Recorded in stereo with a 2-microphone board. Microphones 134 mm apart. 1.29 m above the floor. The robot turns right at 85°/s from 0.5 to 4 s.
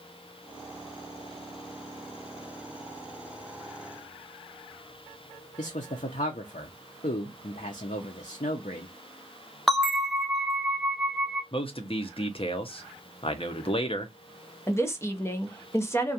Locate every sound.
5.6 s a man speaking: 70° left (ahead or behind), 0.5 m
9.7 s a bell: centre (ahead or behind), 0.8 m
11.5 s a man speaking: 45° left (ahead or behind), 0.6 m
14.7 s a woman speaking: 20° left (ahead or behind), 0.6 m